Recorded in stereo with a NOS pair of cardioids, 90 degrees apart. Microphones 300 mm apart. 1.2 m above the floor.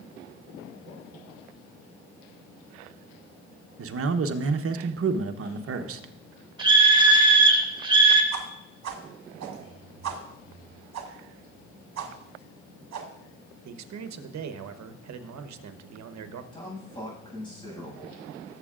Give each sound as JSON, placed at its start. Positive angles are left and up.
{"t": 3.8, "sound": "a man speaking", "azimuth_deg": -45, "distance_m": 1.0}
{"t": 6.6, "sound": "a scream", "azimuth_deg": -15, "distance_m": 4.5}
{"t": 8.3, "sound": "a whoosh", "azimuth_deg": -60, "distance_m": 1.7}
{"t": 13.7, "sound": "a man speaking", "azimuth_deg": -60, "distance_m": 1.0}
{"t": 16.5, "sound": "a man speaking", "azimuth_deg": 15, "distance_m": 6.5}